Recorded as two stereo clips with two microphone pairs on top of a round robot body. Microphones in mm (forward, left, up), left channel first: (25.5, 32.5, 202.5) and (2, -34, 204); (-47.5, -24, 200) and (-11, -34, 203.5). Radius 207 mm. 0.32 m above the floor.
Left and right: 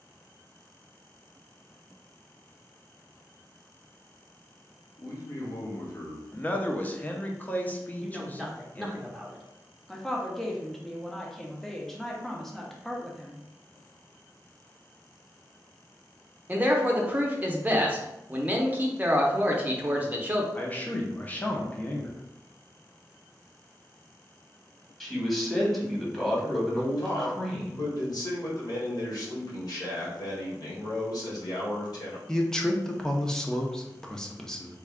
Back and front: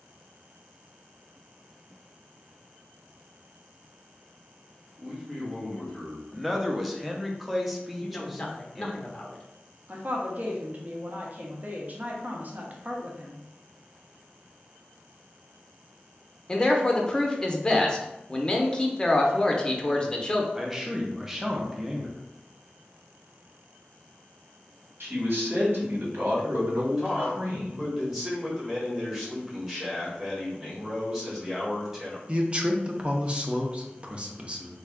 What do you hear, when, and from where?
5.0 s a man speaking: 60° left, 1.5 m
6.3 s a man speaking: 85° left, 0.8 m
8.0 s a man speaking: 160° left, 1.1 m
9.9 s a woman speaking: 10° right, 1.0 m
16.5 s a man speaking: 160° right, 0.9 m
20.5 s a man speaking: 70° left, 0.9 m
25.0 s a man speaking: 15° right, 1.5 m
27.0 s a man speaking: 65° left, 1.8 m
32.3 s a man speaking: 5° left, 0.8 m